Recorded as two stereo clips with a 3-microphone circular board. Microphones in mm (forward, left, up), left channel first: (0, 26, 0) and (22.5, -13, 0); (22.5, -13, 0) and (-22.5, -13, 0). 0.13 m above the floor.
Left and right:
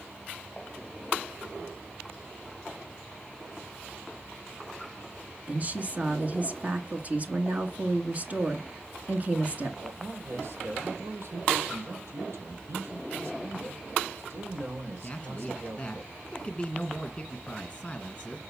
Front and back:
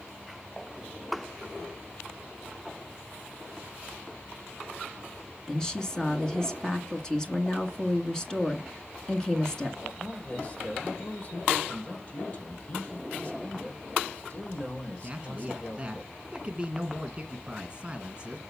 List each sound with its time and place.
5.5 s a woman speaking: 60° right, 1.7 m
9.8 s a man speaking: 55° right, 3.5 m
15.0 s a man speaking: 135° left, 1.4 m